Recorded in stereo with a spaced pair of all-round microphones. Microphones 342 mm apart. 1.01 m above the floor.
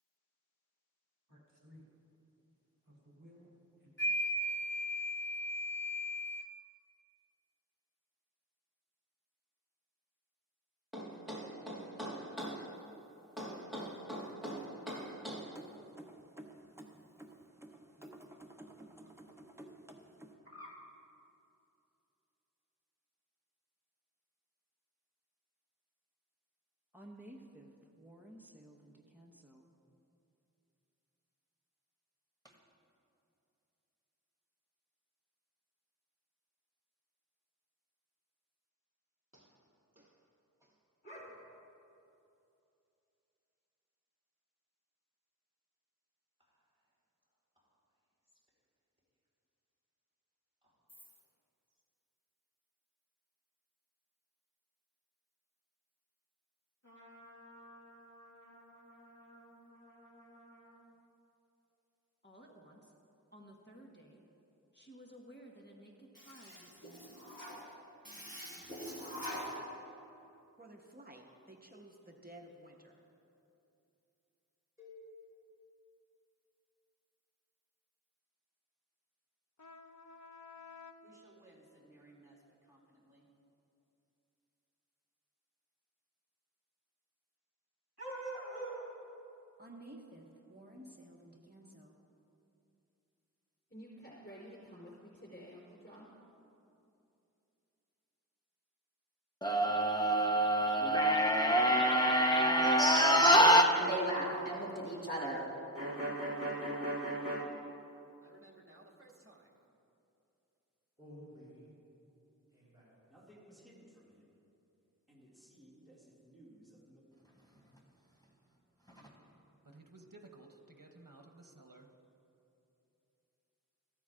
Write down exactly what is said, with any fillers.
Part three of the will and On May fifth, Warren sailed into Canso. All at once, on the third day, she was aware that a naked child was in For their flight, they chose the dead of winter. We shall win, said Mary Nesbitt confidently. On May fifth, Warren sailed into Canso. And you kept ready to come with me today, Uncle John? Uh... They laughed and looked at each other. I remember now the first time. Old lady came back. Nothing was hidden from him, and it seemed as if news of the... But it was difficult to get him out of the cellar.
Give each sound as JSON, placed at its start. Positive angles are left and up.
{"t": 1.3, "sound": "a man speaking", "side_deg": -55, "distance_m": 2.5}
{"t": 4.0, "sound": "a flute", "side_deg": 35, "distance_m": 0.6}
{"t": 10.9, "sound": "a thud", "side_deg": 0, "distance_m": 4.0}
{"t": 15.6, "sound": "keys jangling", "side_deg": -5, "distance_m": 0.7}
{"t": 20.5, "sound": "a bird", "side_deg": 40, "distance_m": 1.5}
{"t": 26.9, "sound": "a woman speaking", "side_deg": -5, "distance_m": 1.1}
{"t": 32.5, "sound": "a pop", "side_deg": 10, "distance_m": 1.4}
{"t": 39.3, "sound": "footsteps", "side_deg": -40, "distance_m": 1.9}
{"t": 41.0, "sound": "a dog barking", "side_deg": 40, "distance_m": 3.5}
{"t": 46.4, "sound": "whispering", "side_deg": -15, "distance_m": 4.0}
{"t": 50.9, "sound": "a dropped coin", "side_deg": 10, "distance_m": 3.0}
{"t": 56.8, "sound": "a trumpet", "side_deg": 55, "distance_m": 2.5}
{"t": 62.2, "sound": "a woman speaking", "side_deg": 30, "distance_m": 1.2}
{"t": 66.2, "sound": "a toilet flushing", "side_deg": 65, "distance_m": 1.5}
{"t": 68.0, "sound": "a toilet flushing", "side_deg": 75, "distance_m": 2.5}
{"t": 70.6, "sound": "a woman speaking", "side_deg": -25, "distance_m": 0.8}
{"t": 74.8, "sound": "a cowbell", "side_deg": -10, "distance_m": 4.0}
{"t": 79.6, "sound": "a trumpet", "side_deg": 60, "distance_m": 0.5}
{"t": 81.0, "sound": "a woman speaking", "side_deg": -10, "distance_m": 2.5}
{"t": 88.0, "sound": "a dog barking", "side_deg": 45, "distance_m": 3.0}
{"t": 89.6, "sound": "a woman speaking", "side_deg": -25, "distance_m": 1.5}
{"t": 93.7, "sound": "a woman speaking", "side_deg": 35, "distance_m": 3.5}
{"t": 99.4, "sound": "a scream", "side_deg": 10, "distance_m": 0.9}
{"t": 103.7, "sound": "a woman speaking", "side_deg": 30, "distance_m": 2.5}
{"t": 105.8, "sound": "a violin", "side_deg": -40, "distance_m": 1.5}
{"t": 108.2, "sound": "a man speaking", "side_deg": -40, "distance_m": 1.3}
{"t": 111.0, "sound": "a man speaking", "side_deg": -10, "distance_m": 3.5}
{"t": 113.1, "sound": "a man speaking", "side_deg": 0, "distance_m": 2.0}
{"t": 117.1, "sound": "a drawer", "side_deg": 10, "distance_m": 1.3}
{"t": 119.7, "sound": "a man speaking", "side_deg": -70, "distance_m": 0.8}